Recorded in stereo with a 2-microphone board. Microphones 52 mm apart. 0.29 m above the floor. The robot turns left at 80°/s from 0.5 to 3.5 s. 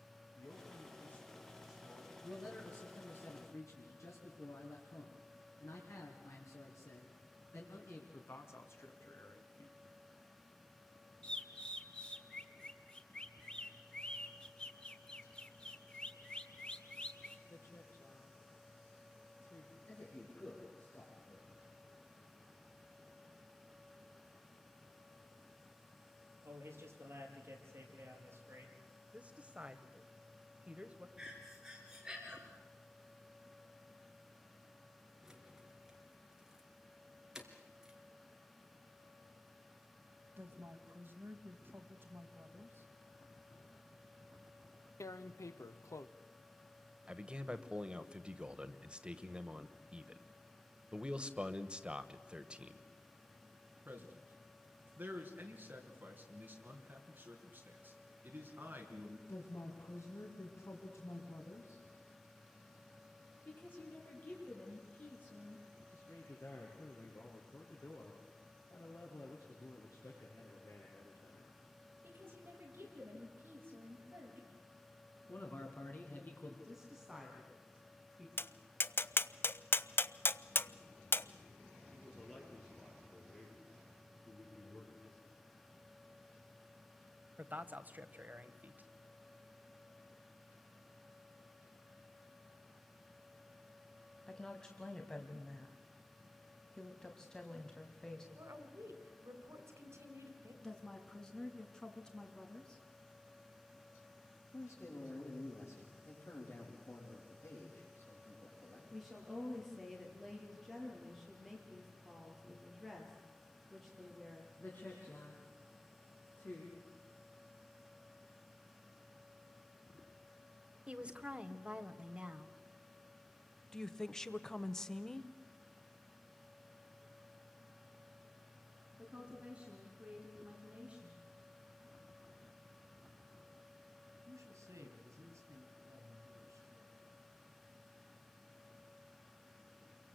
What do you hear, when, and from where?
0.4 s a man speaking: 85° left, 6.5 m; by 2.1 s 45° right, 6.5 m
2.2 s a man speaking: 155° right, 4 m; by 8.0 s 105° left, 4 m
8.1 s a man speaking: 55° left (ahead or behind), 3 m
11.2 s a bird: 25° left (ahead or behind), 1.6 m
17.5 s a woman speaking: 60° left (ahead or behind), 8 m
19.9 s a man speaking: 35° left (ahead or behind), 6 m
26.4 s a man speaking: 55° right (ahead or behind), 5.5 m
29.1 s a woman speaking: 25° right (ahead or behind), 1.1 m
31.2 s breathing: 10° right (ahead or behind), 5 m
35.2 s keys jangling: 15° right (ahead or behind), 2.5 m
40.4 s a woman speaking: 45° right (ahead or behind), 2 m
45.0 s tearing paper: 80° left, 0.7 m
47.1 s a man speaking: 20° right (ahead or behind), 1.2 m
53.9 s a man speaking: 35° right (ahead or behind), 4 m
59.3 s a woman speaking: 60° left (ahead or behind), 3 m
63.5 s a woman speaking: 35° left (ahead or behind), 9 m
65.8 s a man speaking: 60° left (ahead or behind), 7 m
72.0 s a woman speaking: 45° right (ahead or behind), 8 m
75.3 s a man speaking: 40° left (ahead or behind), 4 m
76.7 s a woman speaking: 10° right (ahead or behind), 3 m
78.4 s tapping: 45° left (ahead or behind), 0.5 m
81.9 s a man speaking: 5° left (ahead or behind), 8.5 m
87.4 s a man speaking: 35° right (ahead or behind), 1.3 m
94.3 s a woman speaking: 10° left (ahead or behind), 1.9 m
98.3 s a woman speaking: 70° right (ahead or behind), 3.5 m
100.6 s a woman speaking: 10° left (ahead or behind), 3 m
104.5 s a man speaking: 50° left (ahead or behind), 10 m
108.9 s a woman speaking: centre (ahead or behind), 5.5 m
114.6 s a woman speaking: 35° left (ahead or behind), 4.5 m
120.9 s a woman speaking: 25° right (ahead or behind), 1.4 m
123.7 s a woman speaking: 10° left (ahead or behind), 0.9 m
129.0 s a woman speaking: 25° right (ahead or behind), 3 m
134.3 s a man speaking: 75° right (ahead or behind), 5 m